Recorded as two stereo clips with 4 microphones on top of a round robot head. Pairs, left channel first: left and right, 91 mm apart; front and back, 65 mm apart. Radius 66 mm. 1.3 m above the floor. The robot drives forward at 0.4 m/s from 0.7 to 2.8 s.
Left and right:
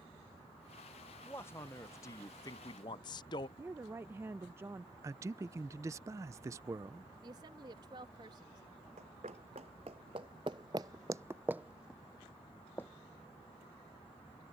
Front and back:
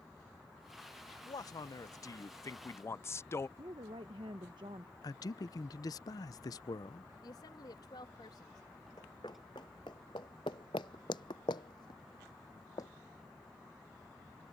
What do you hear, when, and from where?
1.2 s a man speaking: 20° left; by 3.5 s 45° left
3.6 s a woman speaking: 155° right
5.0 s a man speaking: 30° right
7.2 s a woman speaking: 40° right
9.0 s running footsteps: 55° right; by 12.9 s 20° left